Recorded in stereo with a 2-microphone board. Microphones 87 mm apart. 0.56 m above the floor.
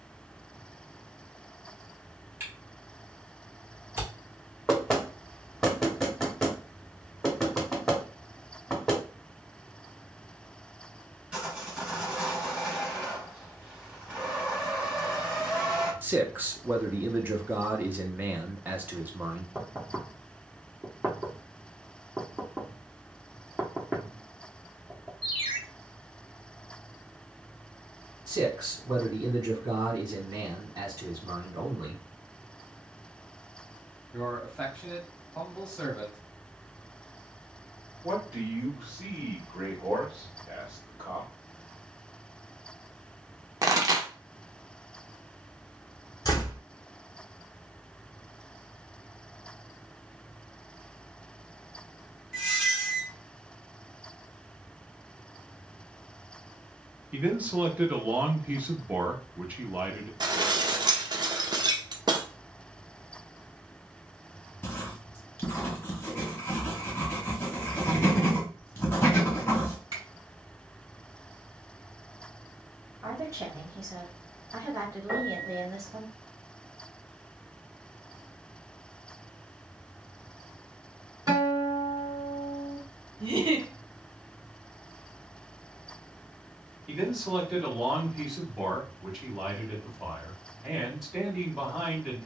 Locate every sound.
2.4 s a camera shutter: 25° right (ahead or behind), 1.5 m
4.7 s knocking: 5° left (ahead or behind), 0.9 m
11.3 s sawing: 10° right (ahead or behind), 2.0 m
16.0 s a man speaking: 20° right (ahead or behind), 0.6 m
19.6 s knocking: 15° right (ahead or behind), 0.7 m
25.2 s a ringtone: 70° right (ahead or behind), 0.9 m
28.3 s a man speaking: 50° right (ahead or behind), 1.6 m
34.1 s a man speaking: 15° left (ahead or behind), 1.0 m
38.0 s a man speaking: 15° right (ahead or behind), 1.5 m
43.6 s a pop: 40° right (ahead or behind), 0.7 m
46.2 s a door slam: 45° left (ahead or behind), 1.0 m
52.3 s a squeak: 5° right (ahead or behind), 1.3 m
57.1 s a man speaking: 15° right (ahead or behind), 0.7 m
60.2 s dishes clattering: 55° right (ahead or behind), 0.5 m
64.6 s writing: 25° left (ahead or behind), 1.1 m
69.9 s a finger snap: 50° right (ahead or behind), 1.6 m
73.0 s a woman speaking: 40° right (ahead or behind), 1.5 m
75.1 s a piano: 20° right (ahead or behind), 1.7 m
81.3 s a guitar: 40° right (ahead or behind), 2 m
83.2 s a giggle: 75° right (ahead or behind), 1.2 m
86.9 s a man speaking: 5° right (ahead or behind), 1.5 m